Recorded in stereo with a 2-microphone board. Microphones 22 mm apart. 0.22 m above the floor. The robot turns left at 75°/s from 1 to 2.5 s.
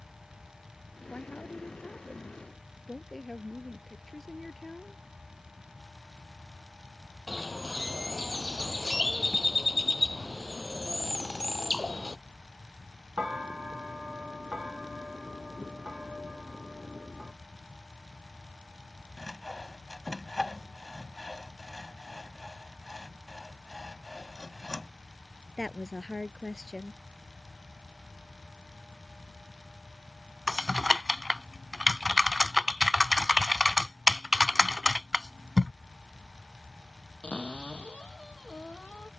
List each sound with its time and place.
1.1 s a woman speaking: 115° left; by 5.0 s 10° left
7.3 s a bird: centre (ahead or behind)
13.2 s a bell: 40° right (ahead or behind)
19.2 s sawing: 25° left (ahead or behind)
25.6 s a woman speaking: 5° right (ahead or behind)
30.5 s typing on a keyboard: 15° right (ahead or behind)
37.2 s a cupboard door: 65° left (ahead or behind)